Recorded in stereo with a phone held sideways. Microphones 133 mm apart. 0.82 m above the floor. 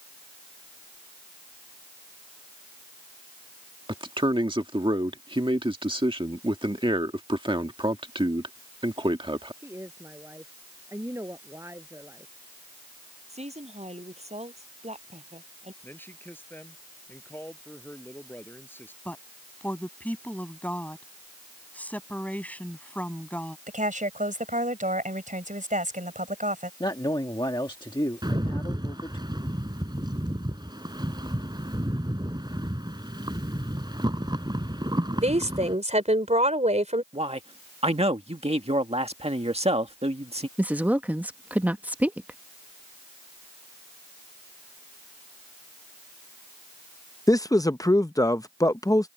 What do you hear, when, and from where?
3.9 s a man speaking: 40° right (ahead or behind)
9.6 s a woman speaking: 20° right (ahead or behind)
13.3 s a woman speaking: 55° right (ahead or behind)
15.8 s a man speaking: 15° left (ahead or behind)
19.1 s a woman speaking: 10° left (ahead or behind)
23.7 s a woman speaking: 75° right (ahead or behind)
26.8 s a man speaking: 35° left (ahead or behind)
28.2 s a rattle: 35° right (ahead or behind)
35.2 s a woman speaking: 60° right (ahead or behind)
37.1 s a man speaking: 50° right (ahead or behind)
40.6 s a woman speaking: 10° right (ahead or behind)
47.3 s a man speaking: 25° left (ahead or behind)